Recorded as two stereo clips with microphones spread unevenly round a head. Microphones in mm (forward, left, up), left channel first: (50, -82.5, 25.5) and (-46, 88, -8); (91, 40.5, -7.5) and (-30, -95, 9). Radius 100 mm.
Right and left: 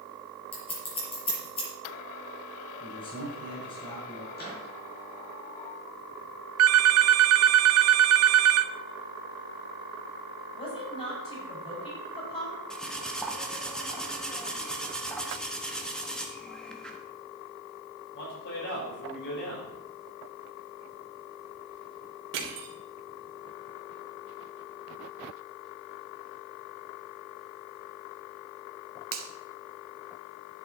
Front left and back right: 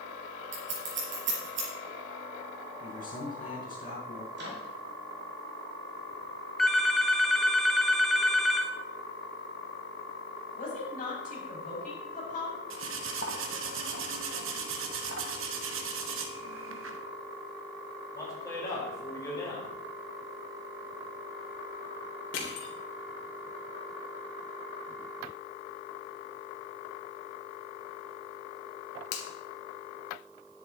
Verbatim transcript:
de omgekeerde slapen wordt. Was it not too provoking, Papa? Want to play it out before we go down?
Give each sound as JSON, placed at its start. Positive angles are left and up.
{"t": 0.5, "sound": "scissors", "azimuth_deg": -120, "distance_m": 4.0}
{"t": 2.8, "sound": "a man speaking", "azimuth_deg": 5, "distance_m": 7.0}
{"t": 4.3, "sound": "a microwave", "azimuth_deg": -105, "distance_m": 3.0}
{"t": 6.6, "sound": "a phone ringing", "azimuth_deg": 140, "distance_m": 0.6}
{"t": 10.5, "sound": "a woman speaking", "azimuth_deg": 5, "distance_m": 7.0}
{"t": 12.7, "sound": "cutlery clinking", "azimuth_deg": -145, "distance_m": 1.2}
{"t": 18.1, "sound": "a man speaking", "azimuth_deg": -25, "distance_m": 6.0}
{"t": 22.3, "sound": "crushing", "azimuth_deg": 90, "distance_m": 2.5}
{"t": 29.1, "sound": "a finger snap", "azimuth_deg": 70, "distance_m": 1.7}